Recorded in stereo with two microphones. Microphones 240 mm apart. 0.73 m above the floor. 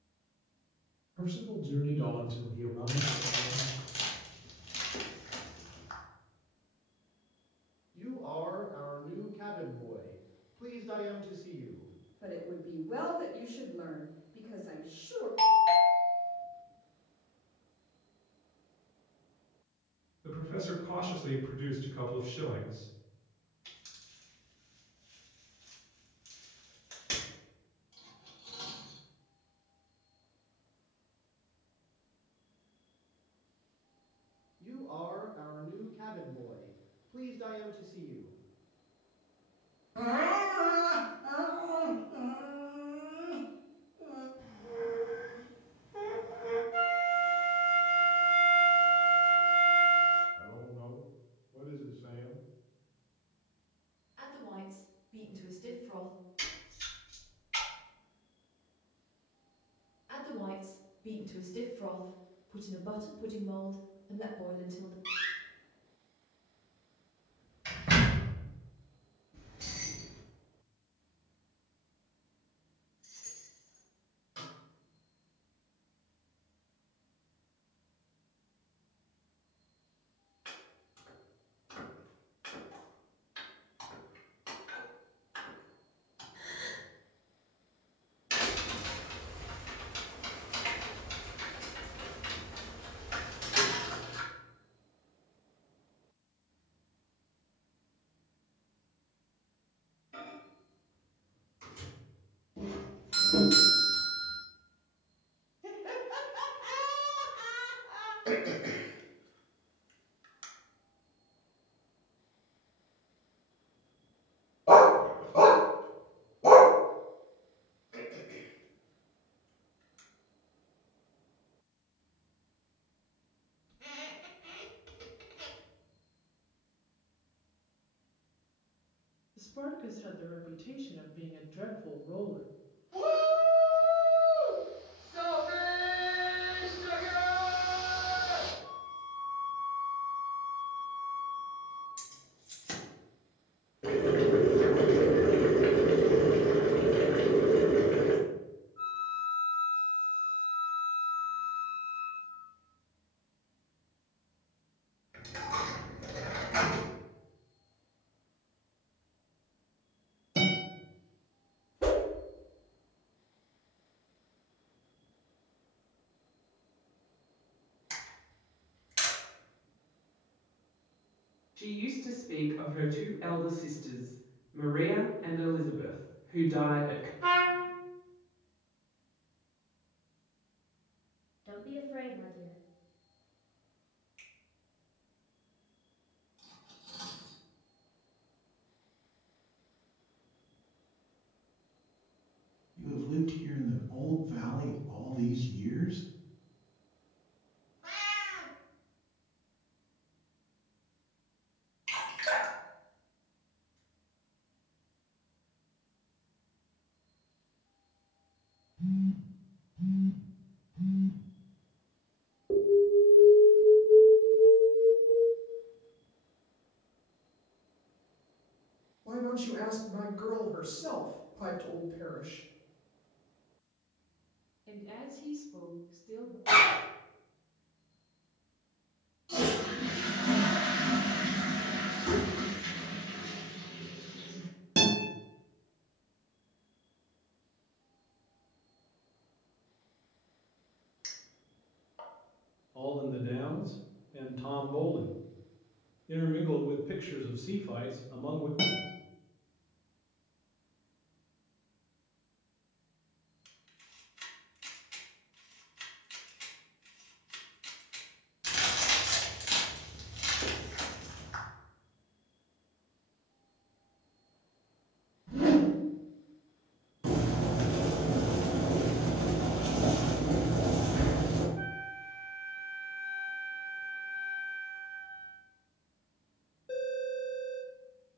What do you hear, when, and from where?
1.2 s a man speaking: 35° right (ahead or behind), 1.3 m; by 3.9 s 20° left (ahead or behind), 0.9 m
2.9 s a crack: 25° left (ahead or behind), 0.6 m
7.9 s a man speaking: centre (ahead or behind), 1.1 m
12.2 s a woman speaking: 10° left (ahead or behind), 0.8 m
15.4 s a doorbell: 20° left (ahead or behind), 1.3 m
20.2 s a man speaking: 60° right (ahead or behind), 1.6 m
23.6 s a pop: 10° right (ahead or behind), 0.8 m
27.9 s cutlery clinking: 25° right (ahead or behind), 0.9 m
34.6 s a man speaking: 40° right (ahead or behind), 1.0 m
40.0 s crying: 60° right (ahead or behind), 0.7 m
44.4 s a squeak: 5° right (ahead or behind), 1.0 m
46.7 s a flute: 30° left (ahead or behind), 0.6 m
50.4 s a man speaking: 20° left (ahead or behind), 1.0 m
54.2 s a woman speaking: 45° right (ahead or behind), 1.5 m
56.4 s a splash: 45° right (ahead or behind), 1.7 m
60.1 s a woman speaking: 25° left (ahead or behind), 1.1 m
65.0 s a door slam: 45° right (ahead or behind), 0.6 m
69.3 s keys jangling: 45° right (ahead or behind), 0.8 m
73.0 s keys jangling: 75° right (ahead or behind), 1.3 m
74.4 s a snare drum: 55° right (ahead or behind), 1.2 m
80.5 s chopping: 80° right, 1.2 m
86.3 s a gasp: 20° left (ahead or behind), 1.0 m
88.3 s a crack: 35° right (ahead or behind), 0.9 m
100.1 s a microwave: 40° right (ahead or behind), 1.3 m
102.6 s a doorbell: 25° left (ahead or behind), 1.0 m
105.6 s laughter: 15° right (ahead or behind), 0.7 m
108.2 s throat clearing: 20° right (ahead or behind), 0.5 m
114.7 s a dog barking: 25° left (ahead or behind), 0.7 m
117.9 s throat clearing: 75° right (ahead or behind), 1.1 m
123.7 s a squeak: 45° right (ahead or behind), 0.7 m
129.4 s a woman speaking: 25° left (ahead or behind), 0.9 m
132.9 s a shout: centre (ahead or behind), 1.0 m
138.6 s a flute: centre (ahead or behind), 0.6 m
142.0 s keys jangling: 50° right (ahead or behind), 0.8 m
143.8 s boiling: 40° left (ahead or behind), 1.0 m
148.8 s a flute: 60° right (ahead or behind), 1.1 m
155.1 s a dropped coin: 40° right (ahead or behind), 0.8 m
160.4 s a guitar: 45° right (ahead or behind), 0.6 m
161.8 s a whoosh: centre (ahead or behind), 0.8 m
167.9 s a camera shutter: 25° right (ahead or behind), 0.7 m
171.6 s a woman speaking: 10° right (ahead or behind), 1.0 m
177.2 s a trumpet: 70° right (ahead or behind), 1.1 m
181.4 s a woman speaking: 20° left (ahead or behind), 1.0 m
184.2 s a finger snap: 35° right (ahead or behind), 1.5 m
186.4 s cutlery clinking: 30° right (ahead or behind), 0.9 m
192.8 s a man speaking: 20° right (ahead or behind), 1.1 m
197.8 s a cat meowing: 60° right (ahead or behind), 0.7 m
201.9 s dripping: 35° right (ahead or behind), 1.0 m
208.8 s a phone buzzing: 60° right (ahead or behind), 1.4 m
212.5 s an alarm: 20° left (ahead or behind), 0.8 m
219.1 s a woman speaking: 45° right (ahead or behind), 1.6 m
224.7 s a woman speaking: 20° left (ahead or behind), 0.9 m
226.5 s a zipper: 25° left (ahead or behind), 0.7 m
229.3 s a toilet flushing: 20° right (ahead or behind), 0.8 m
234.8 s a guitar: 45° right (ahead or behind), 0.7 m
241.0 s a clink: 40° left (ahead or behind), 0.6 m
242.8 s a man speaking: 10° left (ahead or behind), 0.6 m
248.6 s a guitar: 10° left (ahead or behind), 0.5 m
253.4 s a camera shutter: 5° right (ahead or behind), 0.6 m
258.4 s a crack: 50° right (ahead or behind), 0.8 m
265.3 s a whoosh: 60° right (ahead or behind), 0.7 m
267.0 s boiling: 70° right (ahead or behind), 0.5 m
271.6 s a flute: 35° right (ahead or behind), 1.3 m
276.7 s a phone ringing: 20° left (ahead or behind), 0.5 m